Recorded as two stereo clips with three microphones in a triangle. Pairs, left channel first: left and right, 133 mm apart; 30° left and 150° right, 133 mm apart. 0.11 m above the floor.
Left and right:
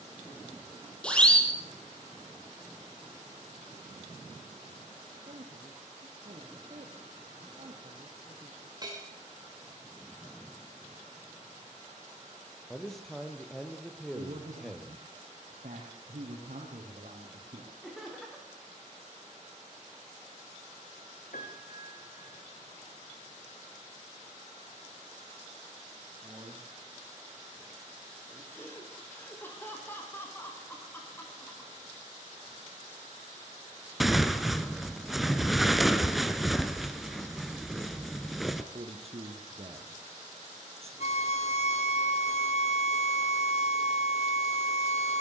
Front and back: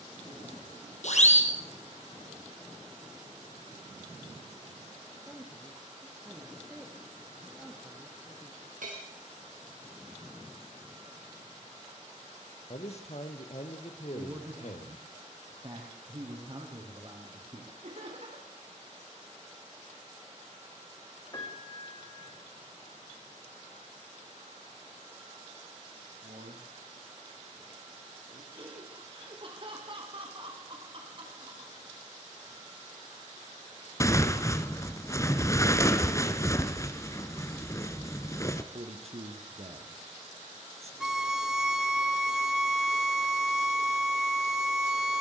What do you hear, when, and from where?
1.0 s a siren: 10° left, 5 m
5.3 s a man speaking: 75° right, 2.5 m
8.8 s a bell: 150° right, 7.5 m
12.7 s a man speaking: straight ahead, 3 m
14.1 s a man speaking: 100° right, 5 m
17.8 s laughter: straight behind, 9 m
21.3 s a piano: 90° left, 4.5 m
26.2 s a man speaking: 145° right, 6 m
28.5 s laughter: 165° left, 5.5 m
34.0 s tearing paper: 5° right, 1.5 m
38.7 s a man speaking: 120° right, 3 m
41.0 s a violin: 125° left, 1.2 m